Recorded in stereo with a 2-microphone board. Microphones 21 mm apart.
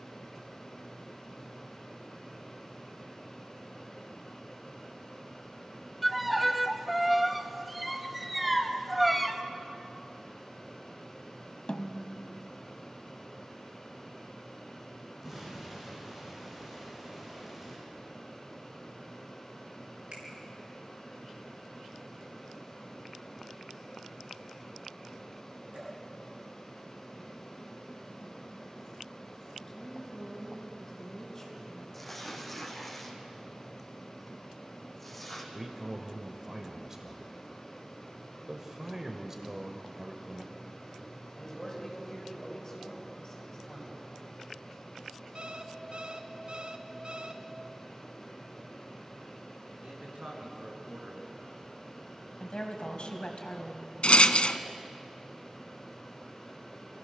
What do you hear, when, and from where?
6.0 s a violin: centre (ahead or behind), 1.0 m
11.7 s a snare drum: 50° left (ahead or behind), 1.1 m
15.2 s an explosion: 15° right (ahead or behind), 7 m
20.1 s a finger snap: 60° right (ahead or behind), 5 m
25.7 s dripping: 80° right, 9.5 m
29.6 s a woman speaking: 15° left (ahead or behind), 6 m
31.9 s tearing paper: 5° left (ahead or behind), 3 m
35.5 s a man speaking: 25° right (ahead or behind), 1.3 m
41.4 s a man speaking: 25° left (ahead or behind), 8 m
45.4 s an alarm clock: 65° right (ahead or behind), 1.3 m
49.8 s a man speaking: 65° right (ahead or behind), 4.5 m
52.4 s a woman speaking: 55° left (ahead or behind), 2.5 m
54.0 s a rattle: 70° left (ahead or behind), 0.8 m